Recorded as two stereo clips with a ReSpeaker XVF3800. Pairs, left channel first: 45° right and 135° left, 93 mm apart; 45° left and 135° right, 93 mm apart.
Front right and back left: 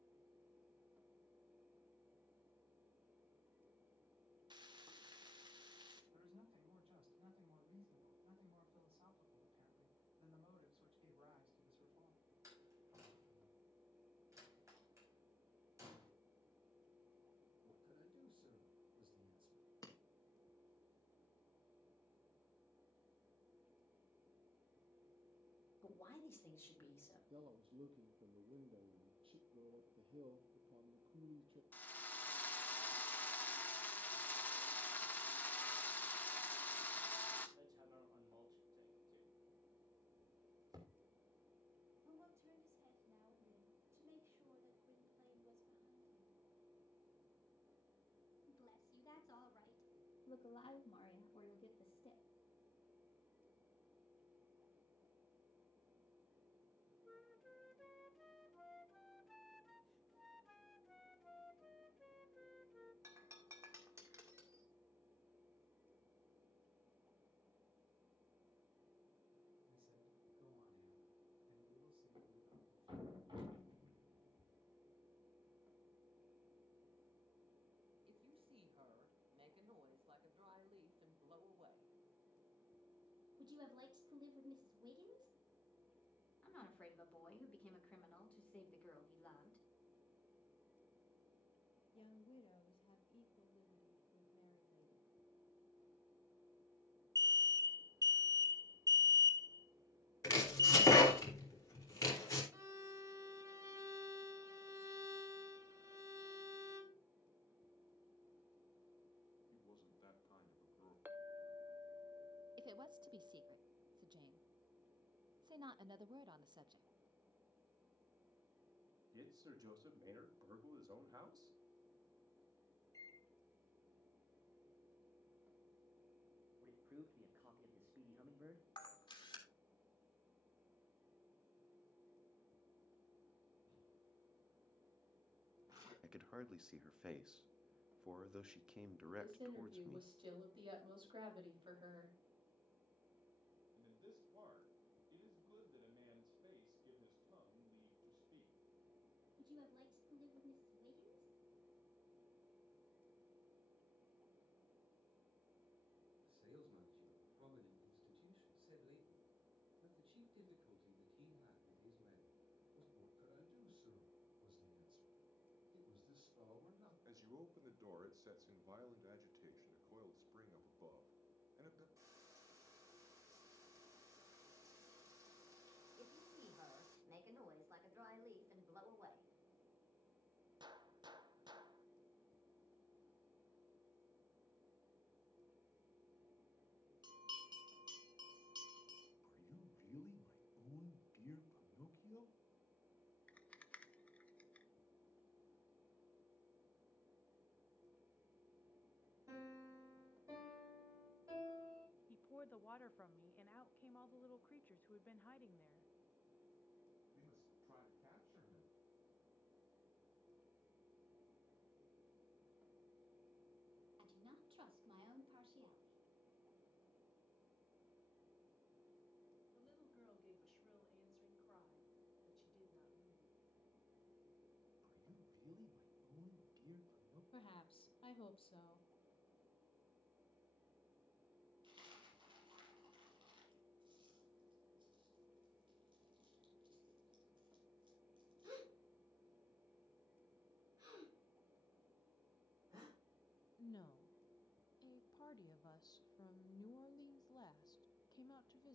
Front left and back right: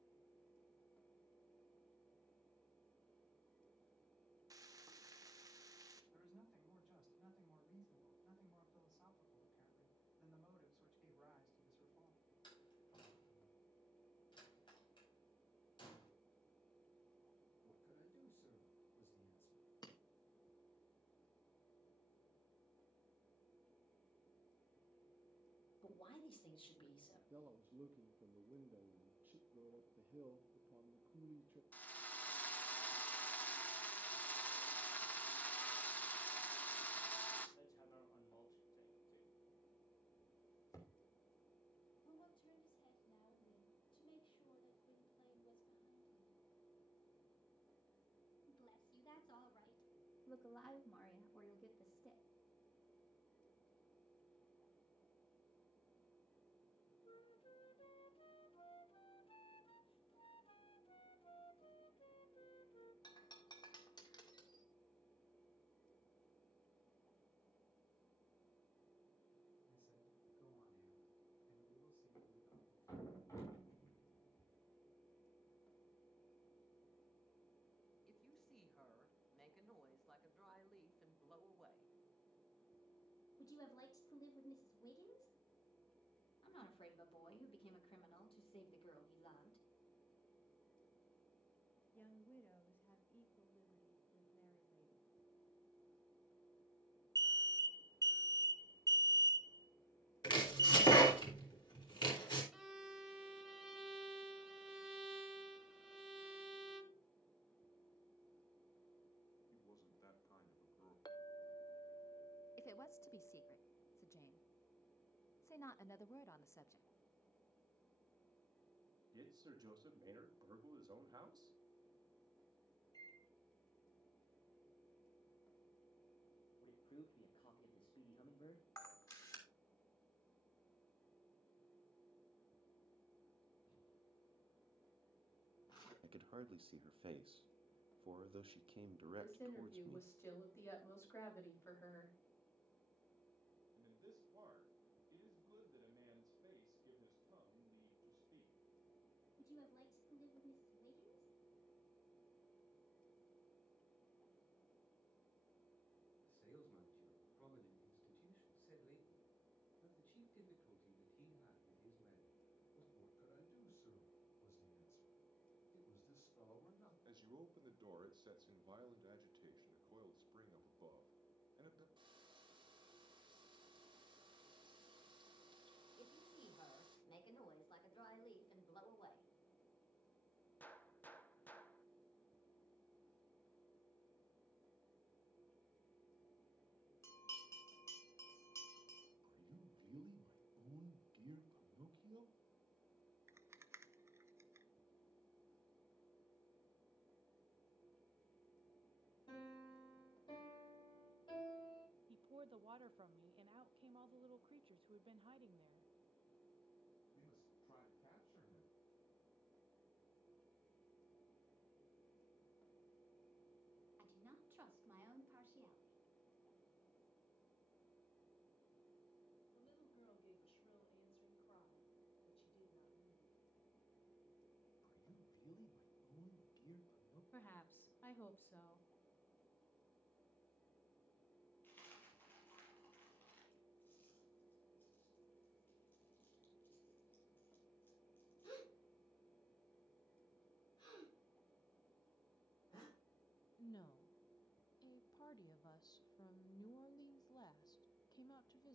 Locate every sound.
4.5 s frying: 175° left, 1.2 m
6.1 s a man speaking: 135° left, 8 m
12.4 s a door slam: 80° left, 6 m
17.6 s a man speaking: 110° left, 6.5 m
19.8 s breaking glass: 5° left, 1.6 m
25.8 s a man speaking: 20° left, 3 m
27.3 s a man speaking: 155° left, 0.9 m
31.7 s a drill: straight ahead, 1.1 m
37.6 s hammering: 90° left, 2.5 m
42.0 s a woman speaking: 75° left, 2 m
48.5 s a woman speaking: 5° left, 2.5 m
50.3 s a woman speaking: 20° right, 1.6 m
57.0 s a flute: 45° left, 0.7 m
63.0 s breaking glass: 80° left, 2 m
69.7 s a man speaking: 115° left, 8.5 m
72.2 s a thud: 100° left, 5.5 m
78.1 s a woman speaking: 130° left, 1.7 m
83.4 s a woman speaking: 95° left, 2 m
86.4 s a woman speaking: 30° left, 2.5 m
91.9 s a woman speaking: 25° right, 1.5 m
97.2 s an alarm: 90° left, 0.9 m
100.2 s chopping: 10° left, 3.5 m
102.5 s a violin: 145° left, 1.5 m
109.5 s a man speaking: 5° right, 1.9 m
111.0 s a clink: 75° left, 0.7 m
112.6 s a woman speaking: 100° left, 0.6 m
119.1 s a man speaking: straight behind, 2 m
122.9 s a microwave: 5° left, 1.1 m
126.6 s a man speaking: 70° left, 1.4 m
128.8 s a camera shutter: 5° right, 2.5 m
133.7 s crumpling: 85° left, 7.5 m
136.0 s a man speaking: 145° right, 0.9 m
139.1 s a woman speaking: 105° left, 4 m
143.8 s a man speaking: 175° left, 2.5 m
149.4 s a woman speaking: 95° left, 6.5 m
156.2 s a man speaking: 120° left, 6.5 m
162.9 s a man speaking: 105° left, 6.5 m
167.1 s a man speaking: 175° right, 1.6 m
172.0 s frying: 170° right, 3.5 m
176.0 s a woman speaking: 75° left, 2.5 m
180.6 s a gunshot: 115° left, 0.7 m
187.0 s a bell: 100° left, 3 m
189.2 s a man speaking: 105° right, 1.5 m
193.3 s a rattle: 105° right, 0.5 m
199.3 s a piano: 80° left, 9 m
202.1 s a woman speaking: 115° right, 0.6 m
207.1 s a man speaking: 75° left, 3 m
214.0 s a woman speaking: 155° left, 3 m
219.5 s a woman speaking: 45° left, 4 m
224.8 s a man speaking: 90° left, 1.4 m
227.3 s a woman speaking: 25° right, 1.4 m
231.6 s a dropped coin: 110° left, 4 m
238.4 s a gasp: 85° left, 7 m
243.6 s a woman speaking: straight ahead, 0.6 m